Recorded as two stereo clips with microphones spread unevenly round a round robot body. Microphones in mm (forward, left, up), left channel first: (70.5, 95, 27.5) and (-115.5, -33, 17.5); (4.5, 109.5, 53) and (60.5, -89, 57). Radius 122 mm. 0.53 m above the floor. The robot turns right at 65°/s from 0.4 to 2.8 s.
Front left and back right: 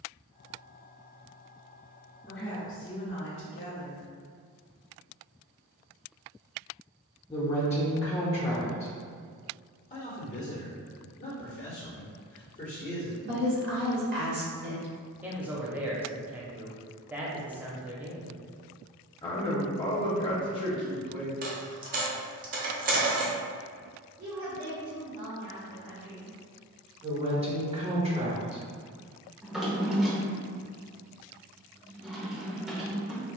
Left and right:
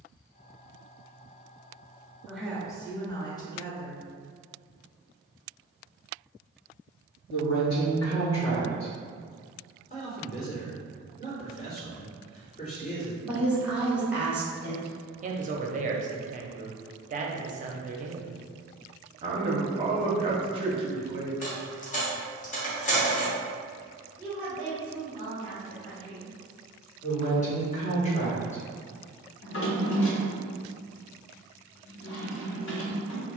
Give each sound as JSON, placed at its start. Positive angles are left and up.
{"t": 2.3, "sound": "a woman speaking", "azimuth_deg": 10, "distance_m": 1.6}
{"t": 7.3, "sound": "a woman speaking", "azimuth_deg": 95, "distance_m": 1.0}
{"t": 9.9, "sound": "a man speaking", "azimuth_deg": 85, "distance_m": 1.9}
{"t": 13.2, "sound": "a woman speaking", "azimuth_deg": -155, "distance_m": 1.7}
{"t": 15.2, "sound": "a man speaking", "azimuth_deg": -70, "distance_m": 0.7}
{"t": 19.2, "sound": "a man speaking", "azimuth_deg": -25, "distance_m": 0.8}
{"t": 21.4, "sound": "a dropped coin", "azimuth_deg": 160, "distance_m": 0.8}
{"t": 24.2, "sound": "a woman speaking", "azimuth_deg": -175, "distance_m": 1.6}
{"t": 27.0, "sound": "a woman speaking", "azimuth_deg": 155, "distance_m": 1.4}
{"t": 29.4, "sound": "a drawer", "azimuth_deg": 125, "distance_m": 0.9}